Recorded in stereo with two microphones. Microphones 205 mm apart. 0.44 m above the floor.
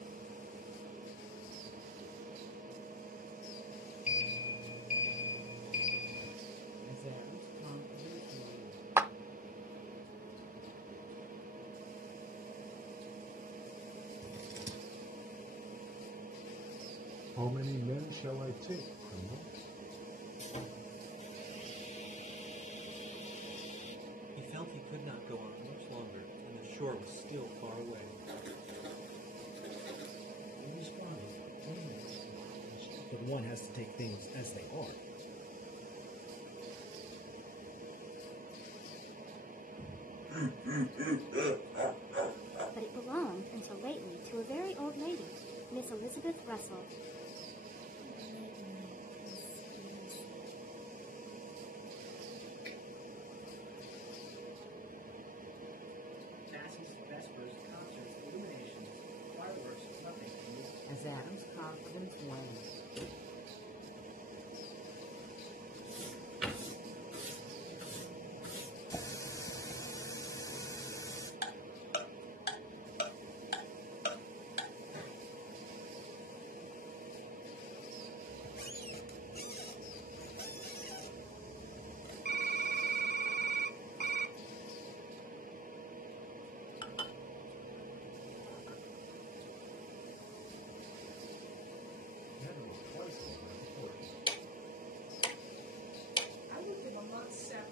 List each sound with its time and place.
4.1 s a sliding door: 35° left (ahead or behind), 1.4 m
6.8 s a woman speaking: 40° right (ahead or behind), 1.9 m
9.0 s a clap: 15° right (ahead or behind), 0.6 m
14.2 s scissors: 60° right (ahead or behind), 2.5 m
17.4 s a man speaking: 20° right (ahead or behind), 1.1 m
20.4 s sawing: 35° left (ahead or behind), 1.1 m
24.4 s a man speaking: 35° right (ahead or behind), 1.7 m
28.3 s writing: 70° right (ahead or behind), 2.5 m
30.6 s a man speaking: 65° right (ahead or behind), 7.5 m
33.1 s a man speaking: 45° left (ahead or behind), 1.0 m
39.8 s laughter: 75° right (ahead or behind), 4.5 m
42.8 s a woman speaking: 10° left (ahead or behind), 0.7 m
48.0 s whispering: 40° right (ahead or behind), 1.6 m
52.6 s a finger snap: 70° right (ahead or behind), 8.5 m
56.5 s a man speaking: 70° right (ahead or behind), 5.5 m
60.9 s a woman speaking: 15° left (ahead or behind), 1.4 m
63.0 s a drawer: centre (ahead or behind), 3 m
65.7 s footsteps: 80° right, 8 m; by 68.8 s 85° right, 8.5 m
68.9 s a running tap: 15° left (ahead or behind), 1.7 m
71.4 s ticking: 50° left (ahead or behind), 2 m
74.9 s a thud: 60° right (ahead or behind), 5.5 m
78.3 s a squeak: 50° left (ahead or behind), 1.3 m
82.2 s typing on a keyboard: 55° right (ahead or behind), 0.7 m
86.8 s dishes clattering: 20° left (ahead or behind), 0.8 m
92.4 s a man speaking: 55° left (ahead or behind), 2.0 m
94.3 s ticking: 25° left (ahead or behind), 1.0 m
96.5 s a woman speaking: 55° right (ahead or behind), 4 m